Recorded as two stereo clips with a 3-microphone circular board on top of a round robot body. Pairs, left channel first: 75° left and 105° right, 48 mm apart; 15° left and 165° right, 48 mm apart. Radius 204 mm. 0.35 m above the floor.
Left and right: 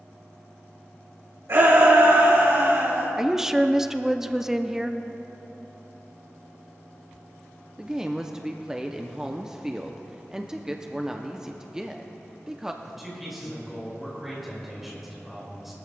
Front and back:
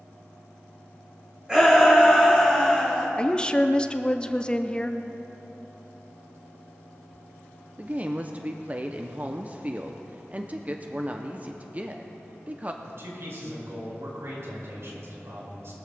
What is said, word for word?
Are you sure Mister Woods was in here? The game was to be played in Holmes Field, and tickets were not easy to get because The two pieces of gold were great temptations to Bobbins.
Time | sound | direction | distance
1.5 | a shout | 90° right | 3.5 m
3.2 | a woman speaking | 30° right | 0.9 m
7.8 | a woman speaking | 170° right | 1.0 m
12.8 | a man speaking | 170° left | 5 m